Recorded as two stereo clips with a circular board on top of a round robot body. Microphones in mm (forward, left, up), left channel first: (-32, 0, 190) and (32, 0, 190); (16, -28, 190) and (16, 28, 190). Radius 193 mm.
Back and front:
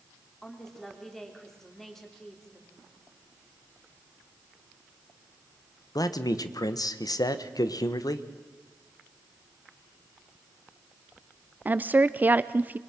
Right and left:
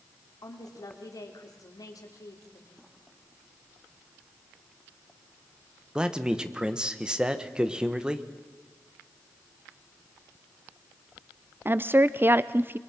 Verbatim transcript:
On this lovely day, Crystal, nature pleads with me. Glad to meet you, Prince, he said, good-humoredly. An absurd, chaotic confusion.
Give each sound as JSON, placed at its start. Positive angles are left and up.
{"t": 0.4, "sound": "a woman speaking", "azimuth_deg": -95, "distance_m": 3.0}
{"t": 6.0, "sound": "a man speaking", "azimuth_deg": 165, "distance_m": 1.3}
{"t": 11.7, "sound": "a woman speaking", "azimuth_deg": 55, "distance_m": 0.7}